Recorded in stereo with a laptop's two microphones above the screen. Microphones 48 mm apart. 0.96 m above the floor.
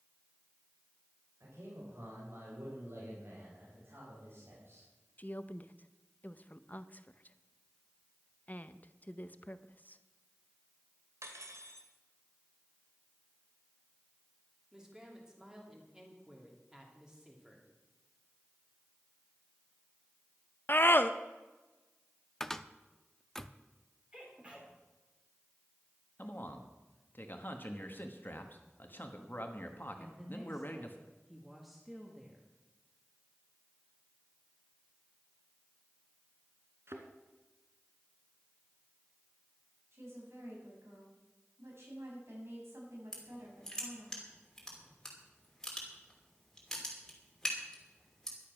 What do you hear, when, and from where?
1.4 s a man speaking: 75° right (ahead or behind), 4 m; by 4.9 s 55° right (ahead or behind), 6 m
5.2 s a woman speaking: 35° left (ahead or behind), 0.6 m
11.2 s cutlery clinking: 85° right, 2 m
14.7 s a man speaking: 15° right (ahead or behind), 2.5 m
20.7 s a scream: 50° left (ahead or behind), 0.6 m
22.4 s a cupboard door: 10° left (ahead or behind), 0.5 m
24.1 s a sneeze: 25° right (ahead or behind), 3.5 m
26.2 s a man speaking: 45° left (ahead or behind), 1.2 m
30.0 s a woman speaking: 5° right (ahead or behind), 1.5 m
36.9 s a thud: 65° right (ahead or behind), 1.8 m
39.9 s a woman speaking: 60° right (ahead or behind), 7.5 m
43.1 s crushing: 10° left (ahead or behind), 2.5 m